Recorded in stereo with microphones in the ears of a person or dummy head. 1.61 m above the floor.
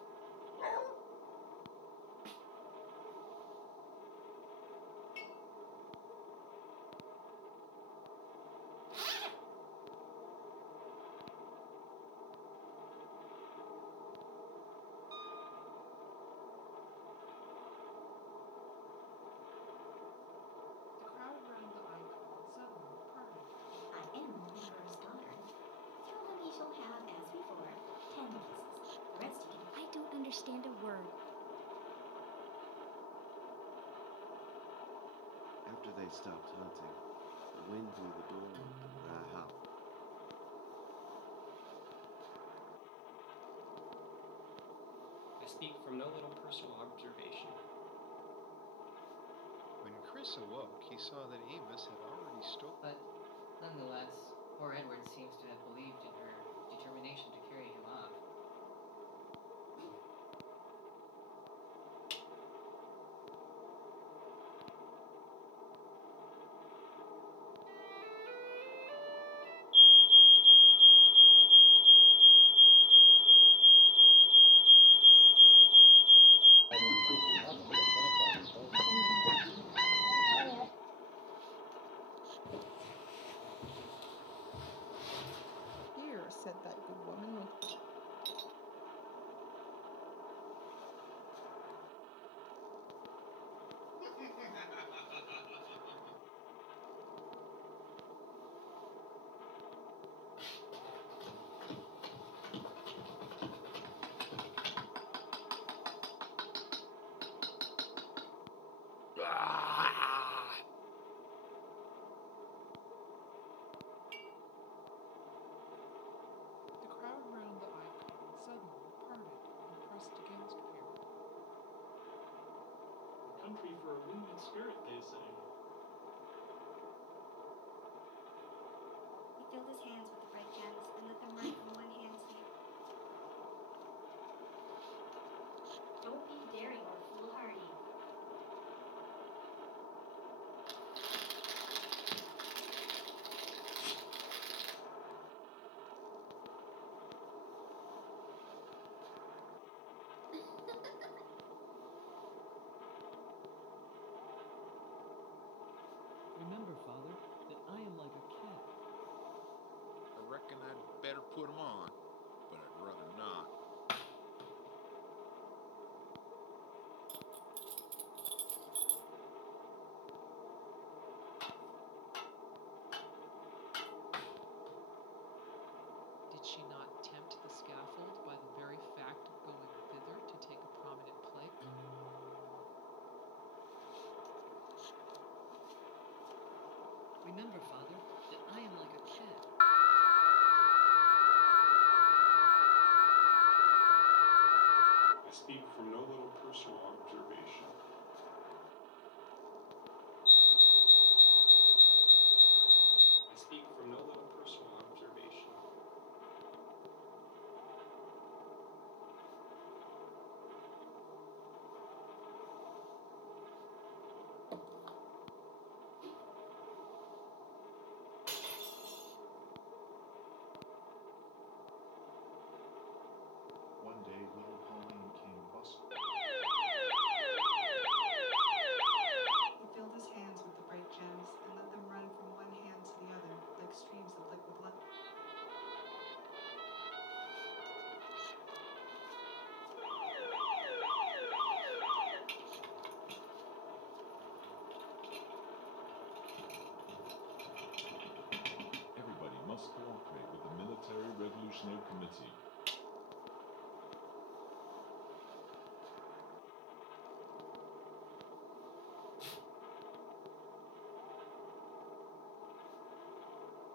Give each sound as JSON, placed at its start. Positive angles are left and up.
{"t": 0.6, "sound": "a dog barking", "side_deg": 65, "distance_m": 2.5}
{"t": 2.2, "sound": "a snare drum", "side_deg": -50, "distance_m": 1.1}
{"t": 5.2, "sound": "dishes clattering", "side_deg": 80, "distance_m": 5.0}
{"t": 8.9, "sound": "a zipper", "side_deg": -20, "distance_m": 2.5}
{"t": 15.1, "sound": "a piano", "side_deg": -20, "distance_m": 1.2}
{"t": 21.0, "sound": "a woman speaking", "side_deg": 80, "distance_m": 3.5}
{"t": 23.9, "sound": "a woman speaking", "side_deg": 85, "distance_m": 4.0}
{"t": 29.7, "sound": "a woman speaking", "side_deg": -60, "distance_m": 0.6}
{"t": 35.7, "sound": "a man speaking", "side_deg": -70, "distance_m": 0.6}
{"t": 38.5, "sound": "a guitar", "side_deg": -75, "distance_m": 2.5}
{"t": 45.4, "sound": "a man speaking", "side_deg": 60, "distance_m": 2.0}
{"t": 49.8, "sound": "a man speaking", "side_deg": -5, "distance_m": 1.1}
{"t": 52.8, "sound": "a man speaking", "side_deg": 50, "distance_m": 3.0}
{"t": 59.8, "sound": "a whoosh", "side_deg": 60, "distance_m": 7.5}
{"t": 62.1, "sound": "a clap", "side_deg": 75, "distance_m": 2.5}
{"t": 67.7, "sound": "a flute", "side_deg": -45, "distance_m": 2.5}
{"t": 69.7, "sound": "a fire alarm", "side_deg": -10, "distance_m": 1.3}
{"t": 76.7, "sound": "a scream", "side_deg": 5, "distance_m": 0.8}
{"t": 82.5, "sound": "footsteps", "side_deg": 25, "distance_m": 2.0}
{"t": 86.0, "sound": "a woman speaking", "side_deg": 20, "distance_m": 1.1}
{"t": 87.6, "sound": "a rattle", "side_deg": -40, "distance_m": 0.5}
{"t": 94.0, "sound": "laughter", "side_deg": 65, "distance_m": 5.5}
{"t": 100.4, "sound": "running footsteps", "side_deg": 80, "distance_m": 7.0}
{"t": 103.8, "sound": "hammering", "side_deg": -15, "distance_m": 1.3}
{"t": 109.2, "sound": "a scream", "side_deg": 15, "distance_m": 0.9}
{"t": 114.1, "sound": "dishes clattering", "side_deg": -40, "distance_m": 0.8}
{"t": 116.8, "sound": "a woman speaking", "side_deg": 55, "distance_m": 1.2}
{"t": 123.2, "sound": "a man speaking", "side_deg": 60, "distance_m": 5.5}
{"t": 129.4, "sound": "a woman speaking", "side_deg": 75, "distance_m": 3.0}
{"t": 131.4, "sound": "a whoosh", "side_deg": -40, "distance_m": 1.3}
{"t": 136.0, "sound": "a woman speaking", "side_deg": 85, "distance_m": 7.0}
{"t": 140.7, "sound": "crumpling", "side_deg": -60, "distance_m": 2.0}
{"t": 143.7, "sound": "a whoosh", "side_deg": 60, "distance_m": 6.5}
{"t": 150.3, "sound": "a giggle", "side_deg": -65, "distance_m": 2.5}
{"t": 156.4, "sound": "a man speaking", "side_deg": -35, "distance_m": 0.6}
{"t": 160.2, "sound": "a man speaking", "side_deg": 70, "distance_m": 0.6}
{"t": 163.9, "sound": "a door slam", "side_deg": 50, "distance_m": 1.5}
{"t": 167.1, "sound": "keys jangling", "side_deg": -40, "distance_m": 1.2}
{"t": 171.4, "sound": "tapping", "side_deg": 65, "distance_m": 6.5}
{"t": 174.1, "sound": "a door slam", "side_deg": 75, "distance_m": 3.5}
{"t": 176.3, "sound": "a woman speaking", "side_deg": -80, "distance_m": 1.2}
{"t": 181.6, "sound": "a guitar", "side_deg": 55, "distance_m": 5.5}
{"t": 187.2, "sound": "a man speaking", "side_deg": -50, "distance_m": 1.6}
{"t": 189.6, "sound": "an alarm", "side_deg": 40, "distance_m": 0.5}
{"t": 195.2, "sound": "a man speaking", "side_deg": 45, "distance_m": 3.5}
{"t": 200.2, "sound": "a fire alarm", "side_deg": 10, "distance_m": 1.3}
{"t": 203.3, "sound": "a man speaking", "side_deg": 85, "distance_m": 5.0}
{"t": 214.5, "sound": "dripping", "side_deg": -25, "distance_m": 0.6}
{"t": 216.0, "sound": "a whoosh", "side_deg": -45, "distance_m": 3.0}
{"t": 218.3, "sound": "breaking glass", "side_deg": -10, "distance_m": 2.5}
{"t": 223.8, "sound": "a man speaking", "side_deg": -40, "distance_m": 2.0}
{"t": 225.9, "sound": "an alarm", "side_deg": 5, "distance_m": 0.9}
{"t": 229.6, "sound": "a woman speaking", "side_deg": 80, "distance_m": 5.5}
{"t": 234.8, "sound": "a trumpet", "side_deg": -25, "distance_m": 2.0}
{"t": 239.8, "sound": "an alarm", "side_deg": 25, "distance_m": 2.5}
{"t": 242.3, "sound": "a rattle", "side_deg": -45, "distance_m": 1.5}
{"t": 249.0, "sound": "a man speaking", "side_deg": 45, "distance_m": 1.1}
{"t": 252.7, "sound": "a clap", "side_deg": -45, "distance_m": 1.8}
{"t": 259.2, "sound": "tearing paper", "side_deg": 65, "distance_m": 4.5}